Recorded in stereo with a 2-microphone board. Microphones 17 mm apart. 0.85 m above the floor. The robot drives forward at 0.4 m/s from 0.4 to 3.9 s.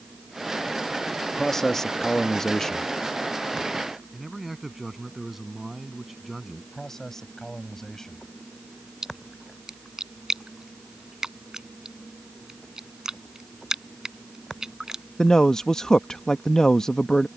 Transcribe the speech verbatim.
Process of colonization. In every act of judgment, there is a mind which judges. Process of colonization. The nose was hooked like the nose of a bird.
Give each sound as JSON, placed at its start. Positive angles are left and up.
{"t": 1.4, "sound": "a man speaking", "side_deg": 25}
{"t": 4.1, "sound": "a man speaking", "side_deg": -15}
{"t": 6.7, "sound": "a man speaking", "side_deg": 25}
{"t": 9.0, "sound": "a splash", "side_deg": -35}
{"t": 15.2, "sound": "a man speaking", "side_deg": 45}